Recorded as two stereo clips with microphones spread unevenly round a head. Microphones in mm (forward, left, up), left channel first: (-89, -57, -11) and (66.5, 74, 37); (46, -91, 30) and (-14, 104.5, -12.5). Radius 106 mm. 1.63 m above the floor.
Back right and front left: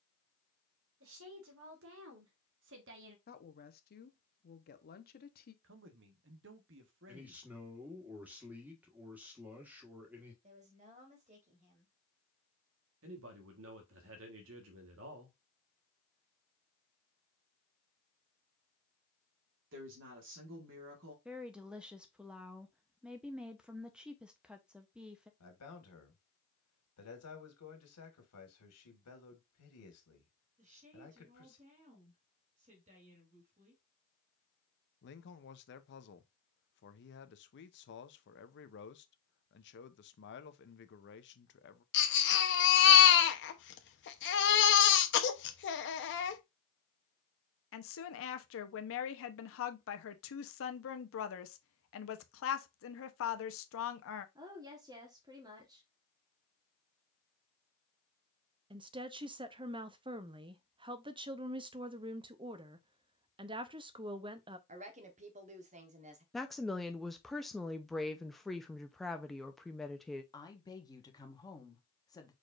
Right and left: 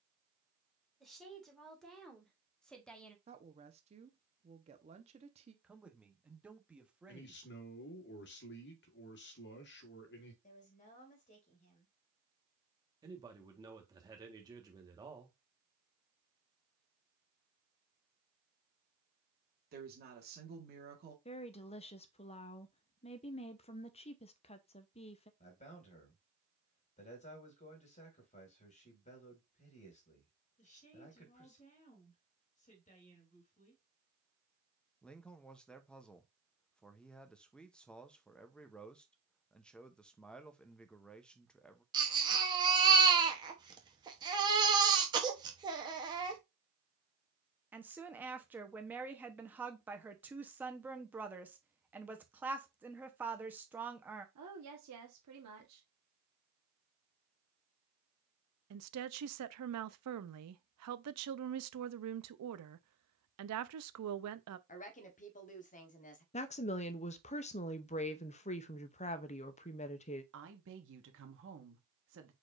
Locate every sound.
1.0 s a woman speaking: 15° left, 2.5 m; by 3.2 s 10° left, 1.3 m
3.3 s a woman speaking: 170° left, 0.9 m
5.6 s a man speaking: 20° left, 0.9 m
7.1 s a man speaking: 40° right, 1.5 m
10.4 s a woman speaking: 20° right, 2.5 m
13.0 s a man speaking: 30° left, 1.4 m
19.7 s a woman speaking: 60° left, 1.7 m
21.2 s a woman speaking: 35° right, 0.7 m
25.4 s a man speaking: 130° right, 2.0 m
30.6 s a woman speaking: 15° right, 3 m
35.0 s a man speaking: 140° right, 0.6 m
41.9 s a baby crying: straight behind, 0.9 m
47.7 s a woman speaking: 165° right, 0.9 m
54.4 s a woman speaking: 110° left, 1.3 m
58.7 s a woman speaking: 100° left, 0.6 m
64.7 s a woman speaking: 20° right, 1.1 m
66.3 s a woman speaking: 40° right, 0.6 m
70.3 s a woman speaking: 145° left, 1.3 m